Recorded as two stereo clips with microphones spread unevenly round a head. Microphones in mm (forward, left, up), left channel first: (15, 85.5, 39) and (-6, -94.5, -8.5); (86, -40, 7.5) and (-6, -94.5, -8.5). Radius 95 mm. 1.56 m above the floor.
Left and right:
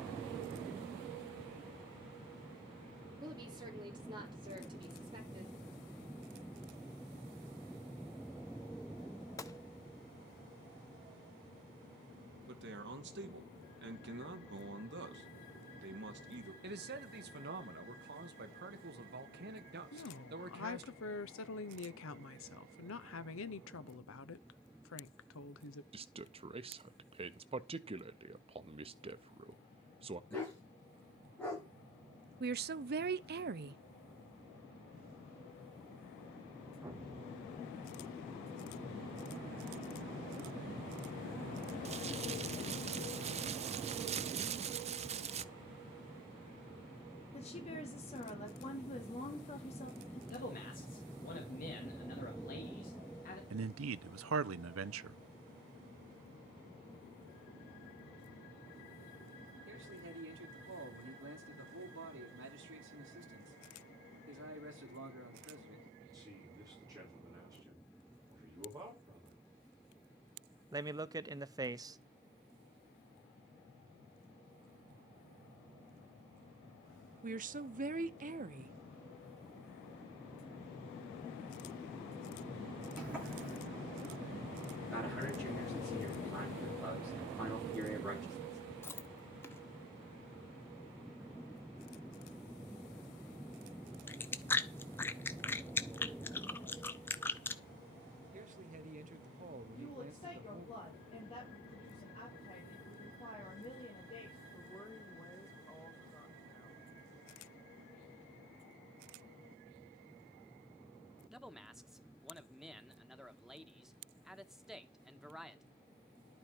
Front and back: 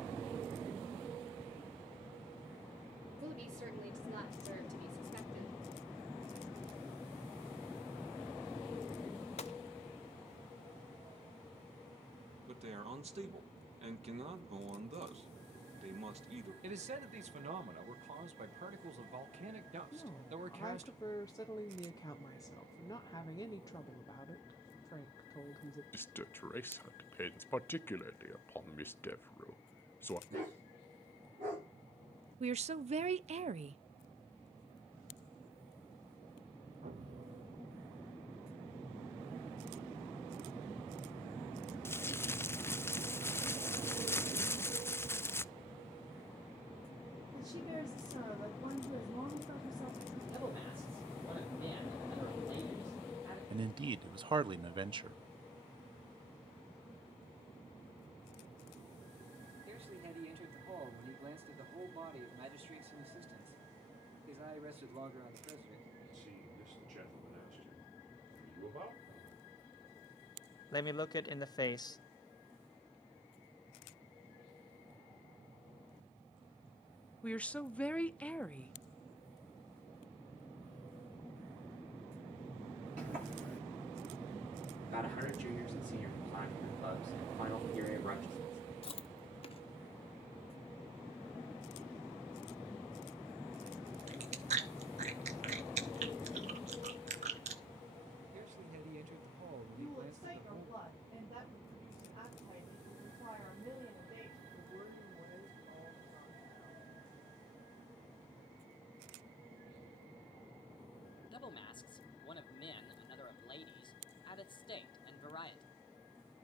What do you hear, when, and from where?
3.2 s a woman speaking: 165° right, 4 m
9.4 s a gunshot: 10° left, 0.8 m
12.5 s a man speaking: 130° right, 2 m
16.6 s a man speaking: 135° right, 1.5 m
19.9 s a woman speaking: 105° left, 1.0 m
25.9 s a man speaking: 45° right, 0.7 m
30.3 s a dog barking: 165° left, 8.5 m
32.4 s a woman speaking: 130° right, 0.6 m
36.8 s an explosion: 165° right, 0.6 m
41.9 s crumpling: 40° right, 0.5 m
47.3 s a woman speaking: 140° left, 3 m
50.3 s a man speaking: 130° left, 2.5 m
53.5 s a man speaking: 110° right, 0.6 m
59.7 s a man speaking: 120° right, 3.5 m
66.1 s a man speaking: 170° right, 6.5 m
70.7 s a man speaking: 25° right, 0.6 m
77.2 s a woman speaking: 50° right, 0.9 m
83.0 s a sliding door: 175° left, 8.5 m
84.9 s a man speaking: 170° left, 9 m
88.8 s chewing: 10° left, 1.0 m
94.1 s chewing: 165° left, 0.7 m
98.3 s a man speaking: 150° right, 0.9 m
99.8 s a woman speaking: 140° left, 6 m
104.5 s a woman speaking: 160° left, 2.0 m
111.3 s a man speaking: 5° right, 1.1 m